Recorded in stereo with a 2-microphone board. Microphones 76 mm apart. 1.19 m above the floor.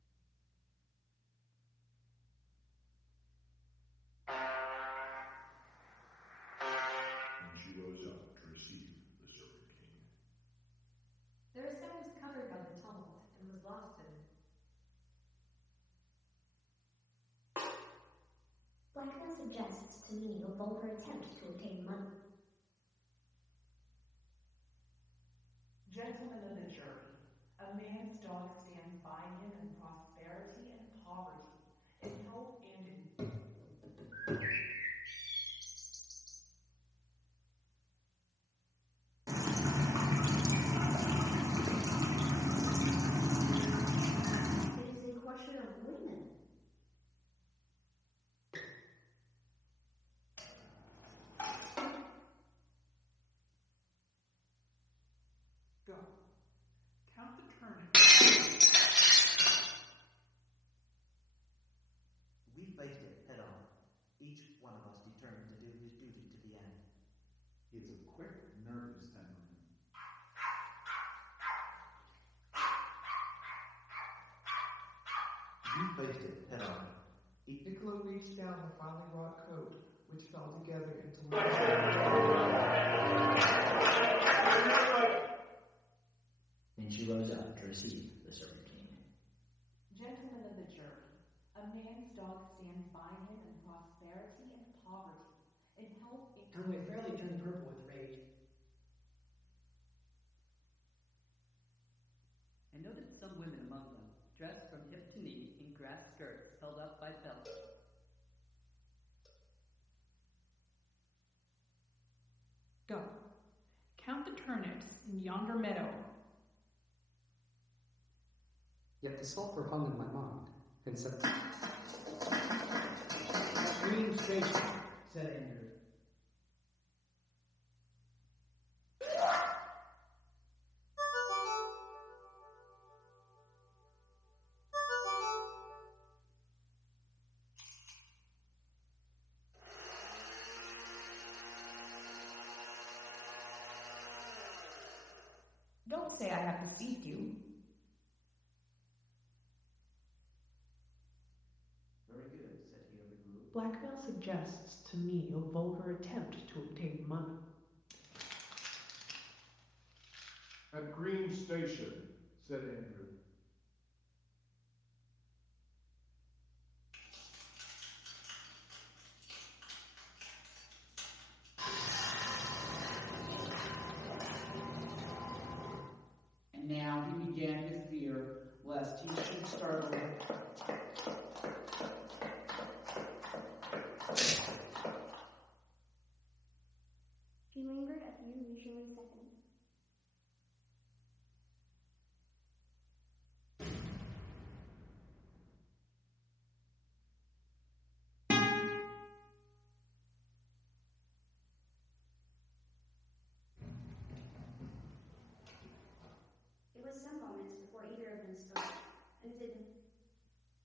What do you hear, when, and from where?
4.3 s a buzzer: 10° left (ahead or behind), 0.7 m
7.4 s a man speaking: 30° left (ahead or behind), 1.1 m
11.5 s a woman speaking: 15° right (ahead or behind), 2 m
17.6 s a snare drum: 25° right (ahead or behind), 1.1 m
18.9 s a woman speaking: 25° left (ahead or behind), 1.7 m
25.9 s a woman speaking: 20° left (ahead or behind), 2 m
32.0 s footsteps: 35° left (ahead or behind), 1.7 m; by 34.4 s 5° right (ahead or behind), 2.0 m
34.1 s a bird: 55° right (ahead or behind), 0.5 m
39.3 s dripping: 45° right (ahead or behind), 0.5 m
44.8 s a woman speaking: 50° left (ahead or behind), 0.8 m
48.5 s a squeak: centre (ahead or behind), 0.8 m
50.4 s a dropped coin: 30° left (ahead or behind), 1.0 m
51.8 s tapping: 15° right (ahead or behind), 1.5 m
55.9 s a woman speaking: 45° left (ahead or behind), 1.0 m
57.9 s breaking glass: 15° right (ahead or behind), 0.9 m
62.5 s a man speaking: 55° left (ahead or behind), 0.9 m
67.7 s a man speaking: 20° right (ahead or behind), 1.0 m
69.9 s a dog barking: 10° right (ahead or behind), 1.9 m
75.6 s a man speaking: 70° left (ahead or behind), 0.8 m
77.6 s a woman speaking: 65° left (ahead or behind), 1.0 m
81.3 s a clap: 10° left (ahead or behind), 2 m
86.8 s a man speaking: 40° left (ahead or behind), 0.7 m
89.9 s a woman speaking: 85° left, 0.7 m
96.5 s a man speaking: 15° right (ahead or behind), 1.3 m
102.7 s a man speaking: 20° left (ahead or behind), 0.6 m
107.5 s a cowbell: 5° right (ahead or behind), 1.6 m
112.9 s a woman speaking: 15° left (ahead or behind), 0.6 m
119.0 s a man speaking: 60° right (ahead or behind), 0.6 m
121.2 s dishes clattering: 55° right (ahead or behind), 0.5 m
123.6 s a man speaking: 10° left (ahead or behind), 0.6 m
129.0 s a shout: 10° right (ahead or behind), 1.7 m
131.0 s a ringtone: 45° left (ahead or behind), 0.9 m
137.6 s a camera shutter: 20° right (ahead or behind), 1.7 m
139.5 s a blender: 20° right (ahead or behind), 1.5 m
145.9 s a woman speaking: 20° left (ahead or behind), 0.7 m
152.1 s a man speaking: 5° left (ahead or behind), 1.4 m
153.5 s a woman speaking: 15° left (ahead or behind), 0.7 m
157.9 s crumpling: 10° left (ahead or behind), 0.6 m
160.7 s a man speaking: 15° left (ahead or behind), 1.1 m
166.9 s keys jangling: 5° left (ahead or behind), 2 m
171.6 s sawing: 35° left (ahead or behind), 1.3 m
176.5 s a woman speaking: 15° left (ahead or behind), 1.6 m
179.1 s running footsteps: 25° left (ahead or behind), 1.3 m; by 185.2 s 5° right (ahead or behind), 3.5 m
184.2 s tearing paper: 5° right (ahead or behind), 0.6 m
187.5 s a woman speaking: 20° right (ahead or behind), 0.5 m
193.6 s an explosion: 10° left (ahead or behind), 2 m
198.3 s a guitar: 20° right (ahead or behind), 0.7 m
203.6 s running footsteps: 20° right (ahead or behind), 1.2 m; by 206.2 s centre (ahead or behind), 3 m
206.7 s a woman speaking: centre (ahead or behind), 2 m
208.6 s a snare drum: 50° right (ahead or behind), 0.7 m